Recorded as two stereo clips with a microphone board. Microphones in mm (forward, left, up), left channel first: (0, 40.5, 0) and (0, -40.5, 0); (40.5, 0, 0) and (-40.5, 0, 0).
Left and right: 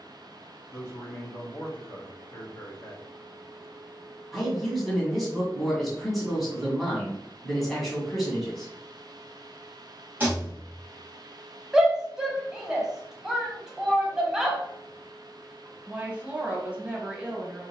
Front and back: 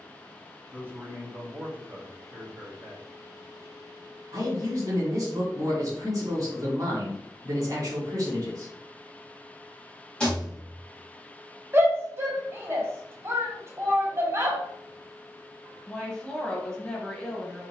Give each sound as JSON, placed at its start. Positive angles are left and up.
{"t": 0.7, "sound": "a man speaking", "azimuth_deg": 125, "distance_m": 1.4}
{"t": 4.3, "sound": "a man speaking", "azimuth_deg": 180, "distance_m": 1.8}
{"t": 10.2, "sound": "a rattle", "azimuth_deg": -65, "distance_m": 1.6}
{"t": 11.7, "sound": "a shout", "azimuth_deg": -170, "distance_m": 1.0}
{"t": 15.9, "sound": "a woman speaking", "azimuth_deg": -60, "distance_m": 1.0}